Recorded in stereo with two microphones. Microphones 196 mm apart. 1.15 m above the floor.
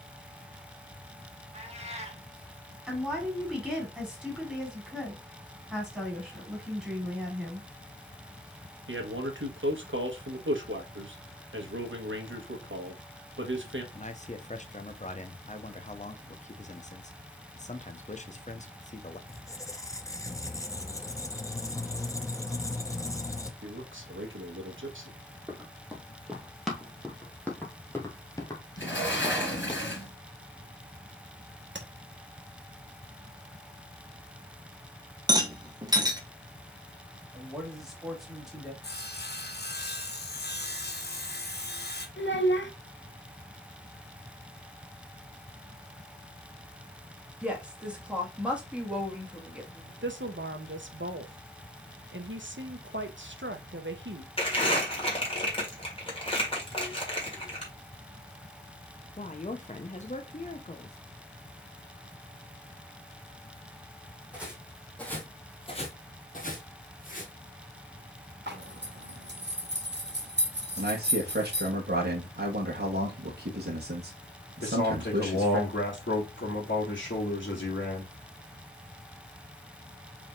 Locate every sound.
1.5 s a cat meowing: 35° right (ahead or behind), 1.2 m
2.9 s a woman speaking: 5° right (ahead or behind), 2.5 m
8.9 s a man speaking: 80° right, 1.2 m
13.9 s a man speaking: 35° left (ahead or behind), 0.7 m
19.3 s a squeak: 15° left (ahead or behind), 0.6 m
23.6 s a man speaking: 80° right, 1.3 m
25.5 s running footsteps: 10° right (ahead or behind), 1.6 m; by 29.8 s 25° left (ahead or behind), 1.5 m
28.8 s a sliding door: 70° left (ahead or behind), 3 m
31.8 s tapping: 70° right (ahead or behind), 1.1 m
35.3 s a rattle: 20° right (ahead or behind), 1.1 m
37.3 s a man speaking: centre (ahead or behind), 2 m
38.8 s sawing: 55° left (ahead or behind), 0.9 m
42.2 s a child speaking: 70° left (ahead or behind), 0.9 m
47.4 s a woman speaking: 5° right (ahead or behind), 1.7 m
50.0 s a woman speaking: 70° right (ahead or behind), 0.9 m
54.4 s crumpling: 30° left (ahead or behind), 1.9 m
59.2 s a woman speaking: 35° left (ahead or behind), 0.6 m
64.3 s footsteps: 5° right (ahead or behind), 2.5 m; by 67.3 s 40° left (ahead or behind), 2.5 m
68.5 s a zipper: 60° right (ahead or behind), 1.3 m
70.8 s a man speaking: 60° right (ahead or behind), 1.0 m
74.6 s a man speaking: 75° left (ahead or behind), 1.9 m